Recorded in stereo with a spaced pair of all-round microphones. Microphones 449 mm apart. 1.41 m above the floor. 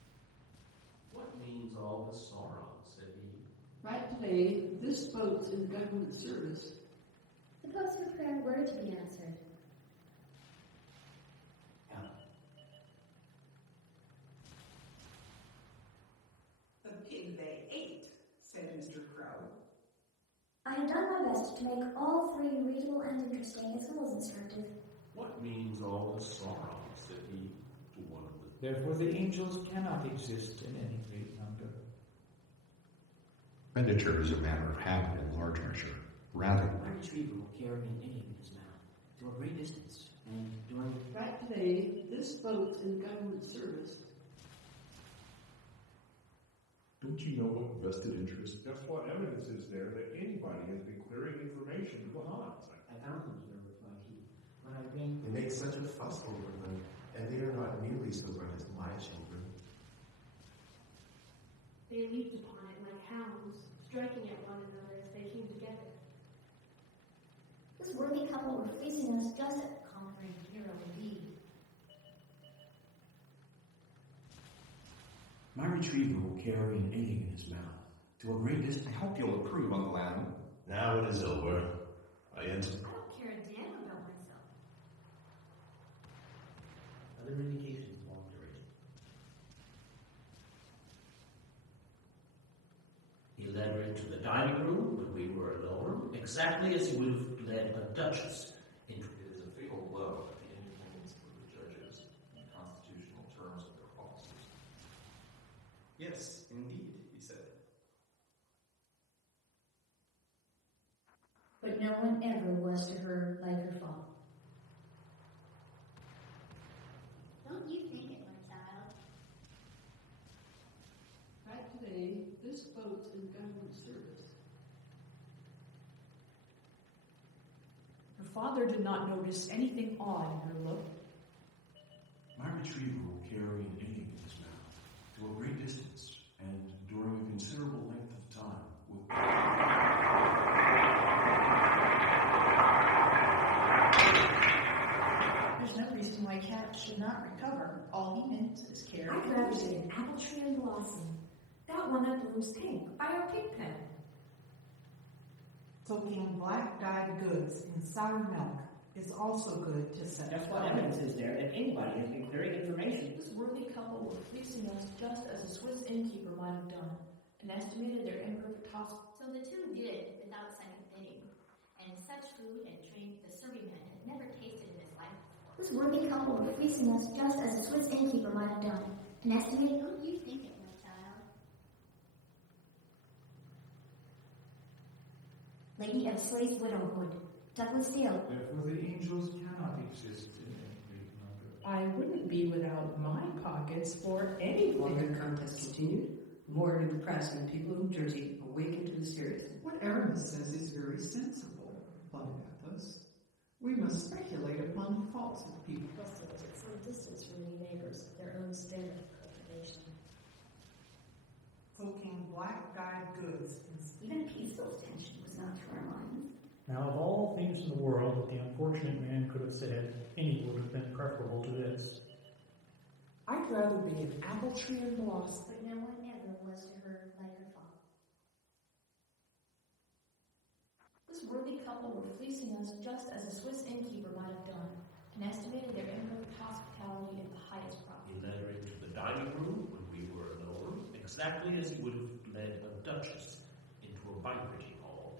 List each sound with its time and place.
1.1 s a man speaking: 40° left (ahead or behind), 1.3 m
3.8 s a woman speaking: 10° left (ahead or behind), 2.0 m
7.6 s a woman speaking: 30° right (ahead or behind), 1.0 m
11.9 s a man speaking: 25° right (ahead or behind), 1.5 m
16.8 s a woman speaking: 85° left, 1.2 m
20.6 s a woman speaking: 30° left (ahead or behind), 1.8 m
25.1 s a man speaking: 15° right (ahead or behind), 0.9 m
28.6 s a man speaking: 15° left (ahead or behind), 0.5 m
33.8 s a man speaking: 65° left (ahead or behind), 0.5 m
36.8 s a man speaking: 15° left (ahead or behind), 1.8 m
41.1 s a woman speaking: 15° right (ahead or behind), 0.7 m
47.0 s a man speaking: 55° left (ahead or behind), 0.7 m
48.6 s a man speaking: 80° left, 0.6 m
52.9 s a man speaking: 40° right (ahead or behind), 1.2 m
55.2 s a man speaking: 15° right (ahead or behind), 2.0 m
61.9 s a woman speaking: 55° right (ahead or behind), 1.2 m
67.8 s a woman speaking: 20° left (ahead or behind), 1.9 m
69.7 s a woman speaking: 30° left (ahead or behind), 1.6 m
75.5 s a man speaking: 20° right (ahead or behind), 0.7 m
78.9 s a man speaking: 55° left (ahead or behind), 0.6 m
80.7 s a man speaking: 15° right (ahead or behind), 0.8 m
82.8 s a woman speaking: 40° right (ahead or behind), 0.7 m
87.2 s a man speaking: 20° right (ahead or behind), 1.6 m
93.4 s a man speaking: 65° left (ahead or behind), 1.3 m
99.2 s a man speaking: 35° right (ahead or behind), 1.5 m
106.0 s a man speaking: 25° right (ahead or behind), 0.8 m
111.6 s a woman speaking: 75° left (ahead or behind), 1.1 m
117.4 s a woman speaking: 15° left (ahead or behind), 1.3 m
121.4 s a woman speaking: 65° left (ahead or behind), 1.4 m
128.2 s a woman speaking: 70° left (ahead or behind), 0.6 m
132.4 s a man speaking: 75° left (ahead or behind), 1.1 m
139.1 s boiling: 50° right (ahead or behind), 0.8 m
145.6 s a woman speaking: 65° right (ahead or behind), 0.7 m
149.1 s a woman speaking: 50° left (ahead or behind), 1.3 m
155.8 s a woman speaking: 55° right (ahead or behind), 0.6 m
160.3 s a man speaking: 60° right (ahead or behind), 0.9 m
163.2 s a woman speaking: 75° right (ahead or behind), 0.9 m
169.2 s a woman speaking: 60° left (ahead or behind), 1.1 m
175.6 s a woman speaking: 35° right (ahead or behind), 0.8 m
179.8 s a woman speaking: 60° left (ahead or behind), 1.5 m
185.8 s a woman speaking: 70° left (ahead or behind), 0.6 m
188.2 s a man speaking: 45° left (ahead or behind), 1.2 m
191.6 s a woman speaking: 80° left, 0.7 m
194.7 s a man speaking: 85° left, 0.9 m
199.6 s a woman speaking: 15° right (ahead or behind), 0.9 m
206.0 s a woman speaking: 15° left (ahead or behind), 1.1 m
211.7 s a woman speaking: 5° right (ahead or behind), 1.6 m
214.0 s a woman speaking: 10° right (ahead or behind), 1.6 m
216.7 s a man speaking: 5° right (ahead or behind), 0.6 m
223.3 s a woman speaking: 10° left (ahead or behind), 0.5 m
225.5 s a woman speaking: 70° left (ahead or behind), 1.2 m
231.1 s a woman speaking: 75° right (ahead or behind), 1.0 m
238.1 s a man speaking: 65° right (ahead or behind), 0.7 m